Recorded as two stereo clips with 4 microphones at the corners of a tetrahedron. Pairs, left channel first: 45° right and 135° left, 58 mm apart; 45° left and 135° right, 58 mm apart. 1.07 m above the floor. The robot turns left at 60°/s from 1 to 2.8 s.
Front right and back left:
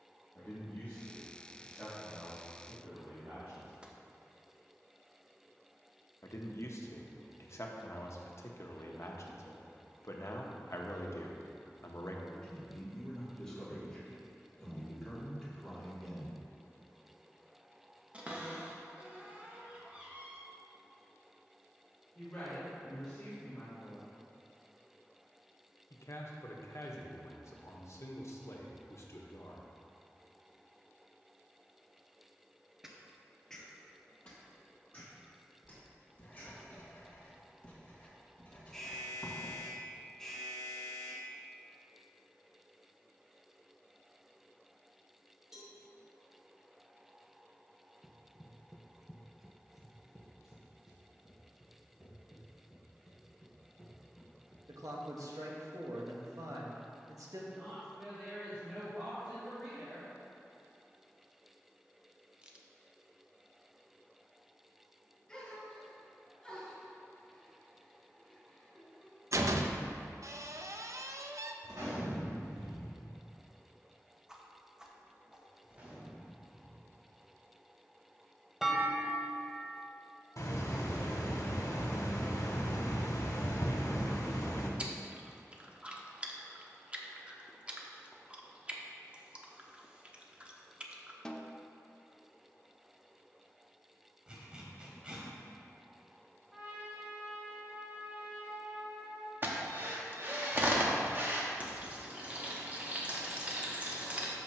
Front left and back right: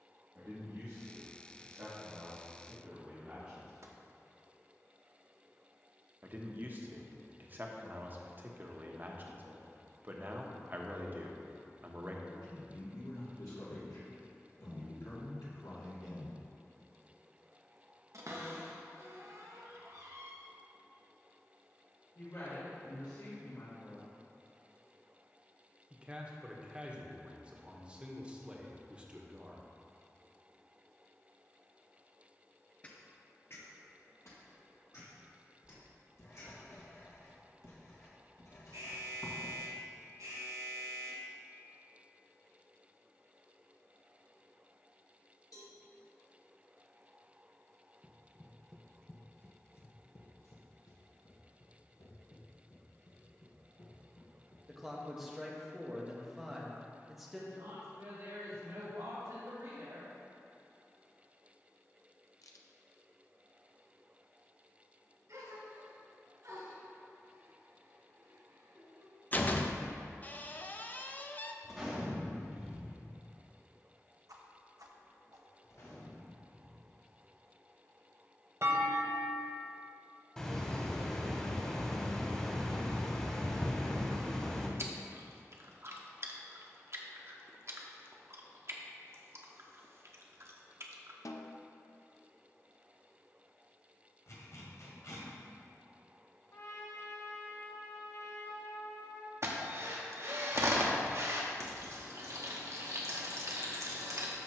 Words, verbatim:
I didn't used to, except when I was particularly passionate. I didn't used to, except when I was particularly imaginative. But now, I really do. I'm a regular. Fortunately, you were not discouraged. When you returned to try again. You read it and received me, my boy. He cast but a casual glance upon the single slave who stood guard. The clock would strike four, then five. It still... Not where there is no bartender either.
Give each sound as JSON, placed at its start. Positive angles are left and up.
{"t": 0.3, "sound": "a man speaking", "azimuth_deg": -95, "distance_m": 2.5}
{"t": 3.8, "sound": "tapping", "azimuth_deg": -155, "distance_m": 0.8}
{"t": 6.2, "sound": "a man speaking", "azimuth_deg": -80, "distance_m": 1.0}
{"t": 12.3, "sound": "a man speaking", "azimuth_deg": 35, "distance_m": 2.5}
{"t": 18.1, "sound": "a cupboard door", "azimuth_deg": -160, "distance_m": 1.2}
{"t": 22.1, "sound": "a woman speaking", "azimuth_deg": 35, "distance_m": 3.0}
{"t": 25.9, "sound": "a man speaking", "azimuth_deg": -65, "distance_m": 1.2}
{"t": 32.8, "sound": "footsteps", "azimuth_deg": 65, "distance_m": 1.1}
{"t": 35.6, "sound": "writing", "azimuth_deg": 20, "distance_m": 1.8}
{"t": 38.7, "sound": "an alarm", "azimuth_deg": -130, "distance_m": 3.0}
{"t": 45.5, "sound": "a cowbell", "azimuth_deg": 50, "distance_m": 1.9}
{"t": 48.0, "sound": "running footsteps", "azimuth_deg": -135, "distance_m": 1.2}
{"t": 54.7, "sound": "a man speaking", "azimuth_deg": 135, "distance_m": 1.4}
{"t": 57.5, "sound": "a woman speaking", "azimuth_deg": -160, "distance_m": 3.0}
{"t": 62.4, "sound": "a crack", "azimuth_deg": 60, "distance_m": 0.7}
{"t": 65.3, "sound": "a gasp", "azimuth_deg": -125, "distance_m": 2.5}
{"t": 69.3, "sound": "a door slam", "azimuth_deg": 105, "distance_m": 0.5}
{"t": 71.6, "sound": "a gunshot", "azimuth_deg": 140, "distance_m": 2.5}
{"t": 74.3, "sound": "a whoosh", "azimuth_deg": -145, "distance_m": 0.8}
{"t": 75.6, "sound": "a gunshot", "azimuth_deg": 70, "distance_m": 2.0}
{"t": 78.6, "sound": "a clunk", "azimuth_deg": -140, "distance_m": 1.2}
{"t": 80.4, "sound": "a hiss", "azimuth_deg": -30, "distance_m": 1.5}
{"t": 84.8, "sound": "chewing", "azimuth_deg": -160, "distance_m": 0.8}
{"t": 91.2, "sound": "a snare drum", "azimuth_deg": 35, "distance_m": 0.5}
{"t": 94.3, "sound": "a zipper", "azimuth_deg": 65, "distance_m": 1.7}
{"t": 96.5, "sound": "a trumpet", "azimuth_deg": 65, "distance_m": 2.0}
{"t": 99.4, "sound": "a drill", "azimuth_deg": -175, "distance_m": 1.1}
{"t": 101.6, "sound": "frying", "azimuth_deg": -165, "distance_m": 1.3}